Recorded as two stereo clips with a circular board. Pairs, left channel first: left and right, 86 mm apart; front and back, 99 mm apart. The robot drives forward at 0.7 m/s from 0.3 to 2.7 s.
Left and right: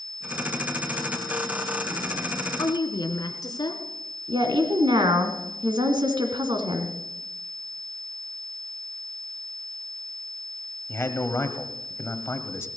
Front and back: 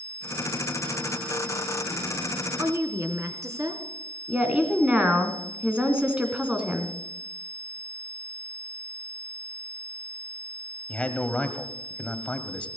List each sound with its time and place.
2.6 s a woman speaking: 125° left, 2.5 m
4.3 s a woman speaking: 100° right, 2 m
10.9 s a man speaking: 65° left, 1.6 m